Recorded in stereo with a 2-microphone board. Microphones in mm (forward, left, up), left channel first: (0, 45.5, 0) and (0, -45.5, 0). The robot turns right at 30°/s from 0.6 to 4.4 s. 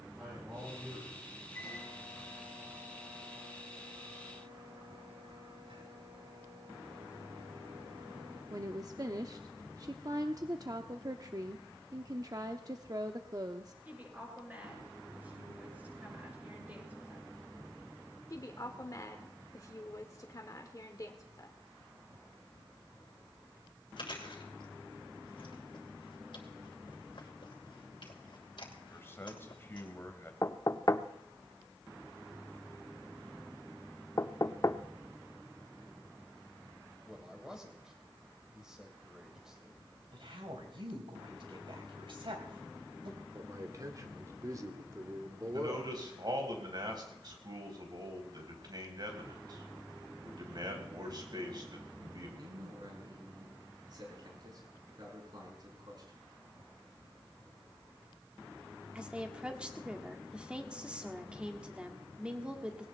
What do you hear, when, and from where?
0.2 s a man speaking: 5° left (ahead or behind), 8.5 m; by 1.3 s 15° right (ahead or behind), 8.5 m
1.5 s a microwave: 160° left, 7 m; by 8.4 s 115° right, 7 m
8.5 s a woman speaking: 40° right (ahead or behind), 0.7 m
13.8 s a woman speaking: 20° right (ahead or behind), 7.5 m
18.3 s a woman speaking: 40° left (ahead or behind), 1.2 m
24.0 s chewing: 60° left (ahead or behind), 2.5 m
28.9 s a man speaking: 25° left (ahead or behind), 2.5 m
30.4 s knocking: 40° left (ahead or behind), 0.6 m
37.0 s a man speaking: 5° right (ahead or behind), 3 m
40.1 s a woman speaking: 65° right (ahead or behind), 3.5 m
43.3 s a man speaking: 35° right (ahead or behind), 1.6 m
45.5 s a man speaking: 50° right (ahead or behind), 4 m
52.4 s a man speaking: 50° right (ahead or behind), 6.5 m
59.0 s a woman speaking: 10° right (ahead or behind), 1.6 m